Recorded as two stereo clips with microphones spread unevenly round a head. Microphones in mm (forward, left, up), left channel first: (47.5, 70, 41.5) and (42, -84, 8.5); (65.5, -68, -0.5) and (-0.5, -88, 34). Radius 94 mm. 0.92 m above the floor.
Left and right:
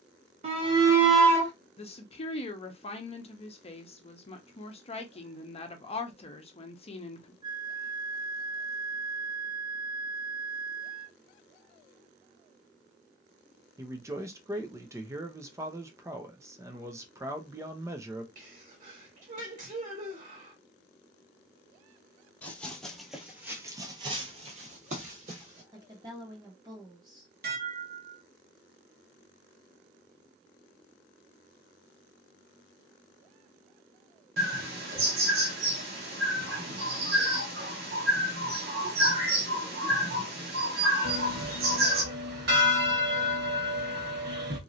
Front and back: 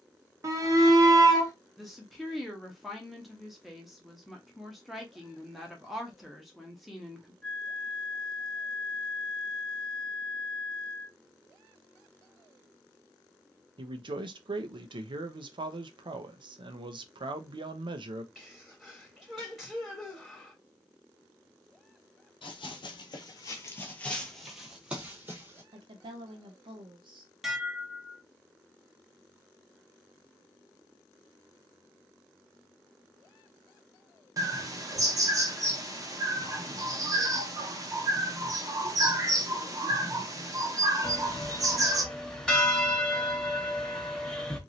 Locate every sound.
0.4 s a shout: 105° right, 1.3 m; by 1.5 s 135° left, 0.9 m
1.8 s a woman speaking: 55° left, 0.9 m
7.4 s a flute: 40° right, 0.8 m
13.8 s a man speaking: 150° right, 0.6 m
18.4 s a sneeze: 60° right, 1.6 m
22.4 s running footsteps: 25° left, 1.2 m; by 25.6 s 145° right, 1.5 m
25.7 s a woman speaking: 155° right, 1.3 m
27.4 s dishes clattering: 75° right, 1.1 m
34.4 s a bird: 130° right, 1.0 m
41.0 s a bell: 75° right, 1.1 m